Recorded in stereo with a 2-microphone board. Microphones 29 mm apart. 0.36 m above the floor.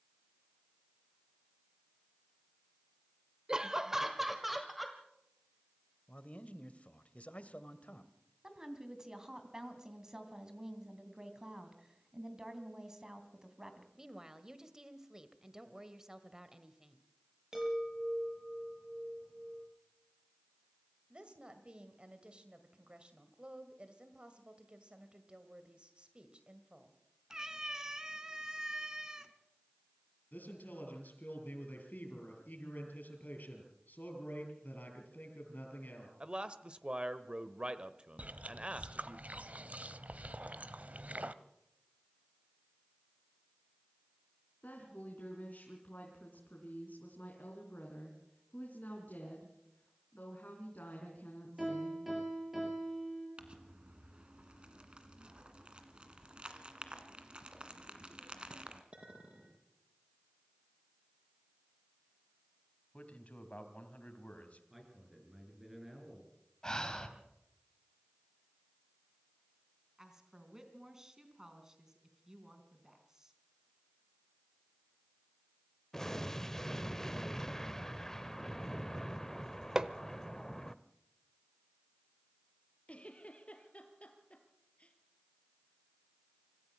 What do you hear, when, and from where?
3.5 s laughter: 25° right (ahead or behind), 0.9 m; by 5.0 s 5° left (ahead or behind), 1.5 m
6.1 s a man speaking: 50° left (ahead or behind), 1.5 m
8.4 s a woman speaking: 20° right (ahead or behind), 2.5 m
14.0 s a woman speaking: 20° right (ahead or behind), 1.5 m
17.5 s a chime: 15° right (ahead or behind), 7.5 m
21.1 s a woman speaking: 35° right (ahead or behind), 1.9 m
27.3 s a cat meowing: 20° right (ahead or behind), 1.7 m
30.3 s a man speaking: 75° left (ahead or behind), 6.5 m
36.2 s a man speaking: 35° right (ahead or behind), 1.1 m
38.2 s chewing: 55° right (ahead or behind), 0.9 m
44.6 s a woman speaking: 70° left (ahead or behind), 4 m
51.6 s a piano: 5° right (ahead or behind), 7.5 m
53.4 s crumpling: 35° right (ahead or behind), 2.0 m
58.9 s a clink: 45° right (ahead or behind), 6 m
62.9 s a man speaking: 50° left (ahead or behind), 2.5 m
64.7 s a man speaking: 10° right (ahead or behind), 6 m
66.6 s breathing: 25° left (ahead or behind), 2.5 m
70.0 s a woman speaking: 20° right (ahead or behind), 4 m
75.9 s an explosion: 15° left (ahead or behind), 0.8 m
79.8 s hammering: 25° right (ahead or behind), 0.8 m
82.9 s a giggle: 45° left (ahead or behind), 2.5 m